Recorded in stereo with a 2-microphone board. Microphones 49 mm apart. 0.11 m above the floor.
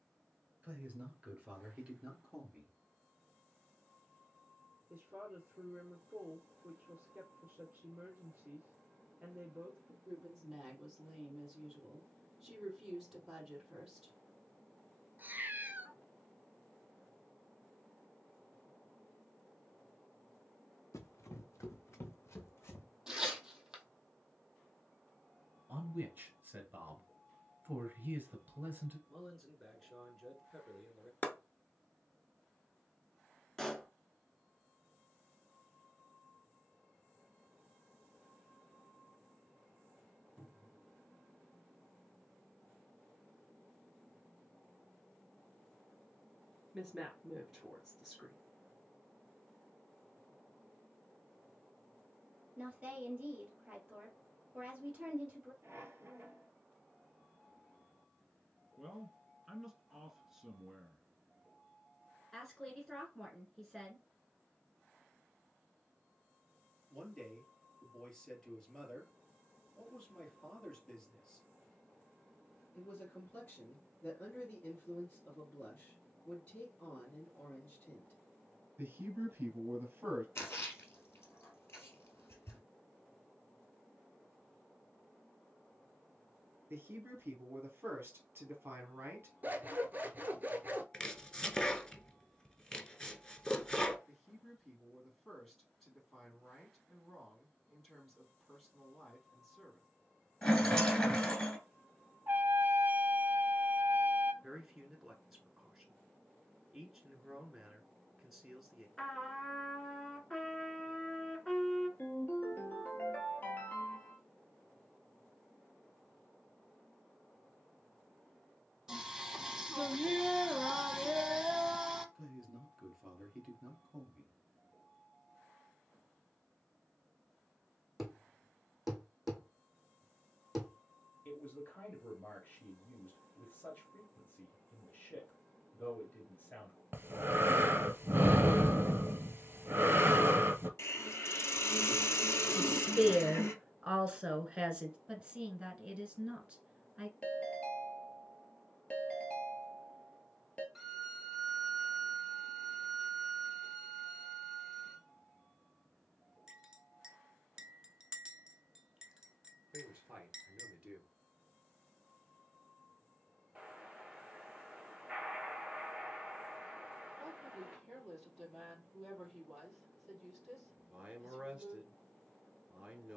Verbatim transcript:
But he is not good, father. He did not call me. His father threw him a pole, which was kept for such emergencies, and they both... Reuben's nag was lame as usual. She refused to budge at first. On which, said Bob, for he is the pleasant... Mullins and Bagshaw and Judge Pepperly and Lawrence... Miss Mapp moved towards the screen. Not they, indeed, cried Thorpe, for as we turned into... Br well, I must off somewhere. Ask Lady Throckmorton, he said. One day, the boy said to his mother, "What was my father's business?" It was a complexion that under the influence of a blush would take on an orange tint. The Hebrew people were the first... The Hebrew people were the first to define right... The Hebrew people were the first to define right and wrong in terms of personal life and service. Very few neglect this precaution. Each, in her own manner, conceals the... But he is not good, father. He did not call me. It was the kind of remark she had used with such frequency in the ship, though it didn't sound... Fear also has it, but seeing that it is not, I... Whalers fight, I know they do. Awfully careless of the man, whoever he was, said Eustace. I am arrested. I know.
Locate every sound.
0.6 s a man speaking: 30° right (ahead or behind), 2.5 m; by 2.7 s 10° right (ahead or behind), 2.5 m
4.9 s a woman speaking: 25° right (ahead or behind), 1.7 m
10.1 s a woman speaking: 10° right (ahead or behind), 3.5 m
15.2 s a cat meowing: 40° right (ahead or behind), 0.7 m
20.9 s running footsteps: 80° left, 0.9 m; by 22.9 s 55° left (ahead or behind), 2 m
23.1 s tearing paper: 15° right (ahead or behind), 1.4 m
25.7 s a man speaking: 35° right (ahead or behind), 1.3 m
29.1 s a man speaking: 5° left (ahead or behind), 1.5 m
31.2 s chopping: 35° left (ahead or behind), 0.9 m
33.6 s a pop: 10° left (ahead or behind), 0.9 m
40.4 s a cupboard door: 15° right (ahead or behind), 3 m
46.7 s a woman speaking: 5° right (ahead or behind), 1.5 m
52.6 s a woman speaking: 30° right (ahead or behind), 2 m
55.6 s a squeak: 55° right (ahead or behind), 1.4 m
58.8 s a man speaking: 10° right (ahead or behind), 1.2 m
62.3 s a woman speaking: 5° left (ahead or behind), 1.7 m
66.9 s a man speaking: 10° left (ahead or behind), 2.5 m
72.7 s a man speaking: 30° left (ahead or behind), 2 m
78.8 s a man speaking: 40° right (ahead or behind), 2.5 m
80.3 s a splash: 55° left (ahead or behind), 1.8 m
86.7 s a man speaking: 50° right (ahead or behind), 2.5 m
89.4 s scissors: 40° right (ahead or behind), 0.9 m
90.9 s chopping: 15° left (ahead or behind), 0.6 m
94.1 s a man speaking: centre (ahead or behind), 3 m
100.4 s a rattle: 25° left (ahead or behind), 1.8 m
102.3 s a trumpet: 45° right (ahead or behind), 0.5 m
104.4 s a man speaking: 5° right (ahead or behind), 1.1 m
109.0 s a trumpet: 10° left (ahead or behind), 1.4 m
112.0 s a ringtone: 40° left (ahead or behind), 1.5 m
118.9 s singing: 5° right (ahead or behind), 0.6 m
122.2 s a man speaking: 5° right (ahead or behind), 1.9 m
128.0 s a thud: 5° right (ahead or behind), 1.4 m
131.2 s a man speaking: 40° left (ahead or behind), 2 m
136.9 s breathing: 50° right (ahead or behind), 0.6 m
140.8 s a hiss: 65° left (ahead or behind), 0.8 m
142.5 s a woman speaking: 20° right (ahead or behind), 1.1 m
145.1 s a woman speaking: 20° right (ahead or behind), 1.1 m
147.2 s a ringtone: 25° left (ahead or behind), 1.2 m
150.8 s a violin: centre (ahead or behind), 0.6 m
156.5 s a clink: 15° right (ahead or behind), 0.7 m
159.7 s a man speaking: 25° right (ahead or behind), 1.9 m
163.6 s an explosion: 20° right (ahead or behind), 1.7 m
167.2 s a woman speaking: centre (ahead or behind), 3 m
170.8 s a man speaking: 20° right (ahead or behind), 1.3 m